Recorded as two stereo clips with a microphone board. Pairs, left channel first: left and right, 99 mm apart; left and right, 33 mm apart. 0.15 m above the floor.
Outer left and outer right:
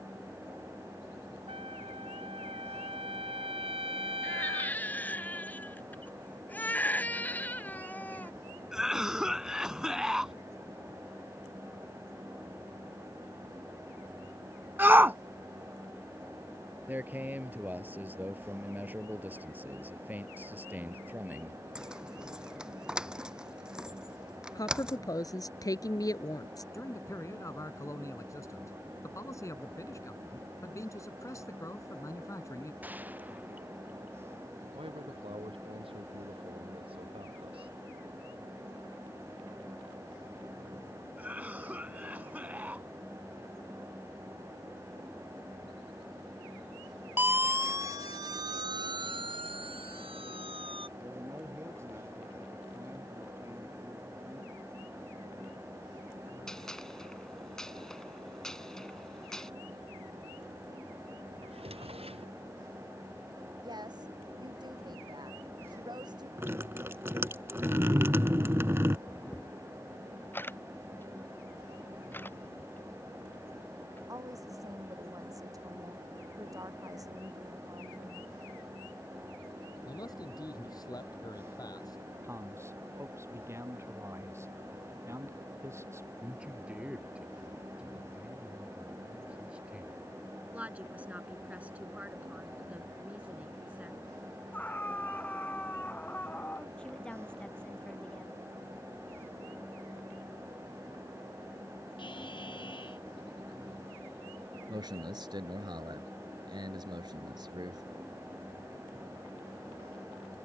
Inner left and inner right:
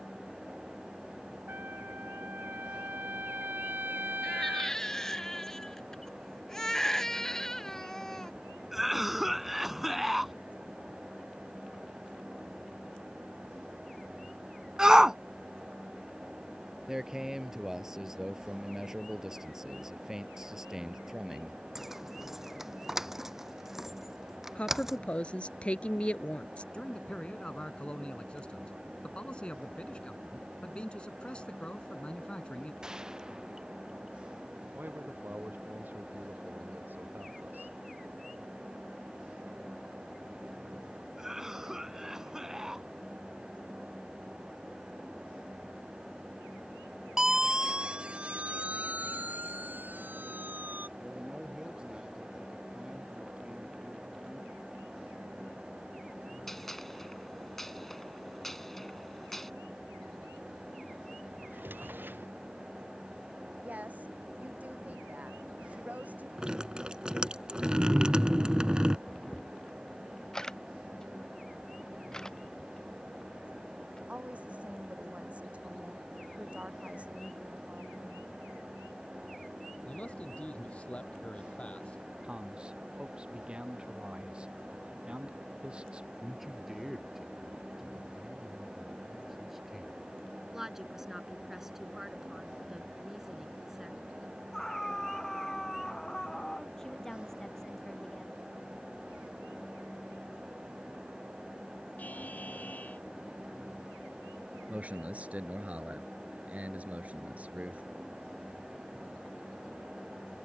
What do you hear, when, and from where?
1.5 s a trumpet: 75° right (ahead or behind)
4.2 s a baby crying: 15° left (ahead or behind)
8.7 s a cough: 5° right (ahead or behind)
14.8 s a shout: 20° right (ahead or behind)
16.9 s a man speaking: 20° right (ahead or behind)
21.8 s keys jangling: 10° right (ahead or behind)
24.6 s a woman speaking: 40° left (ahead or behind)
26.7 s a man speaking: 35° left (ahead or behind)
32.8 s a gunshot: 20° right (ahead or behind)
34.7 s a man speaking: 70° right (ahead or behind)
41.2 s a cough: 15° right (ahead or behind)
47.2 s a siren: 20° right (ahead or behind); by 50.9 s 70° right (ahead or behind)
51.0 s a man speaking: 25° right (ahead or behind)
56.5 s a gunshot: 5° left (ahead or behind)
61.4 s a drawer: 90° right
63.6 s a woman speaking: 50° right (ahead or behind)
66.4 s dripping: 25° right (ahead or behind)
69.1 s a camera shutter: 20° left (ahead or behind)
74.1 s a woman speaking: 40° right (ahead or behind)
79.8 s a man speaking: 40° left (ahead or behind)
82.2 s a man speaking: 30° right (ahead or behind)
86.2 s a man speaking: 10° right (ahead or behind)
90.5 s a woman speaking: 15° right (ahead or behind)
94.5 s a scream: 15° left (ahead or behind)
96.8 s a woman speaking: 10° left (ahead or behind)
102.0 s a buzzer: 55° left (ahead or behind)
104.7 s a man speaking: 45° right (ahead or behind)